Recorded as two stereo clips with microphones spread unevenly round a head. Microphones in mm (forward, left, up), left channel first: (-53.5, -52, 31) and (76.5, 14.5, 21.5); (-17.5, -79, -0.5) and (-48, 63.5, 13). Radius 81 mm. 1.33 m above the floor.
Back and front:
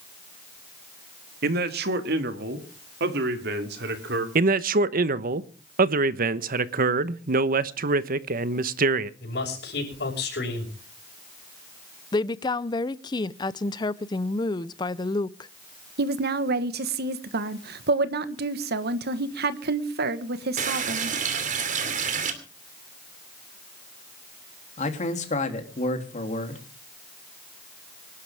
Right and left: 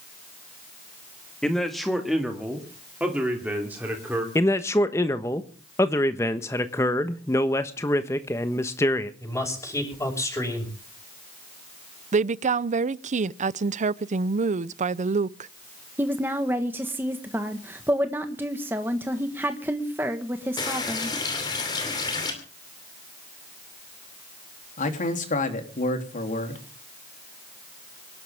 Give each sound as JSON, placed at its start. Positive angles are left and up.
{"t": 1.4, "sound": "a man speaking", "azimuth_deg": 10, "distance_m": 1.6}
{"t": 4.3, "sound": "a man speaking", "azimuth_deg": 0, "distance_m": 1.0}
{"t": 9.2, "sound": "a man speaking", "azimuth_deg": -150, "distance_m": 6.0}
{"t": 12.1, "sound": "a woman speaking", "azimuth_deg": 140, "distance_m": 0.6}
{"t": 16.0, "sound": "a woman speaking", "azimuth_deg": 25, "distance_m": 1.3}
{"t": 20.6, "sound": "a running tap", "azimuth_deg": -10, "distance_m": 2.5}
{"t": 24.8, "sound": "a man speaking", "azimuth_deg": -110, "distance_m": 3.0}